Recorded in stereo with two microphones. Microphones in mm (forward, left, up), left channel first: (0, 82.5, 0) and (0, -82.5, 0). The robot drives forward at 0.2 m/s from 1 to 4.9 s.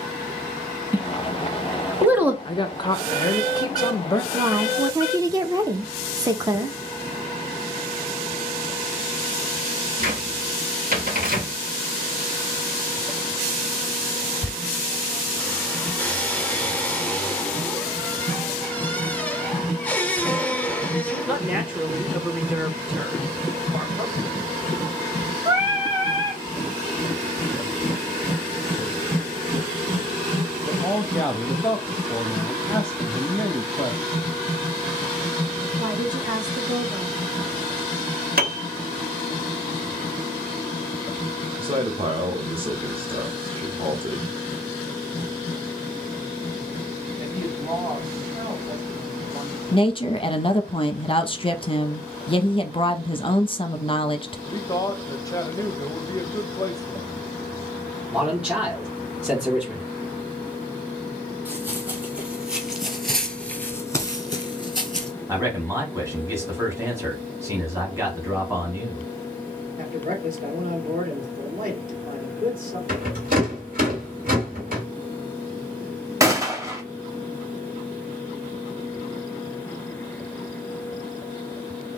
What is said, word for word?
Little. I got caught there. It keeps on burning. Why? What led you to get ready? Said Clara. Not naturally, a booming derb turn. All gathered about the foreman, asking him many questions. Why did you ask the Gogo? Beside a pile of the silken stuff, she halted. Nature, at another point, had outstripped him, yet he had broadened his own sum of knowledge. We thought that Chattanooga would be a good place for him. Modern child, said Sir Richmond. I reckon my question gets the first answer, seeing as I've got the drop on you. After breakfast, I went on board and was delighted to find a good supper.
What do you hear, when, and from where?
0.9 s a woman speaking: 15° right (ahead or behind), 0.7 m; by 2.4 s 10° right (ahead or behind), 0.9 m
2.5 s a woman speaking: 30° left (ahead or behind), 0.7 m; by 4.2 s 20° left (ahead or behind), 0.9 m
4.3 s a woman speaking: 25° right (ahead or behind), 0.5 m; by 6.8 s 20° right (ahead or behind), 0.6 m
10.0 s a cupboard door: 55° right (ahead or behind), 1.4 m
14.4 s a squeak: 10° left (ahead or behind), 0.5 m
21.1 s a man speaking: 5° right (ahead or behind), 0.9 m
25.4 s singing: 25° right (ahead or behind), 1.8 m
30.7 s a man speaking: 10° left (ahead or behind), 0.7 m
35.8 s a woman speaking: 25° right (ahead or behind), 1.4 m
38.4 s a piano: 65° right (ahead or behind), 0.7 m
41.6 s a man speaking: 35° right (ahead or behind), 0.9 m
47.2 s a woman speaking: 30° right (ahead or behind), 3.5 m
49.7 s a woman speaking: 30° left (ahead or behind), 0.6 m
54.5 s a man speaking: 20° left (ahead or behind), 0.7 m
58.1 s a man speaking: 10° right (ahead or behind), 3 m
61.5 s running footsteps: 10° right (ahead or behind), 2 m; by 65.1 s 30° left (ahead or behind), 1.2 m
65.3 s a man speaking: 15° right (ahead or behind), 1.8 m
69.8 s a man speaking: 55° right (ahead or behind), 1.7 m
72.9 s a rattle: 55° right (ahead or behind), 1.7 m
76.2 s a gunshot: 20° right (ahead or behind), 1.1 m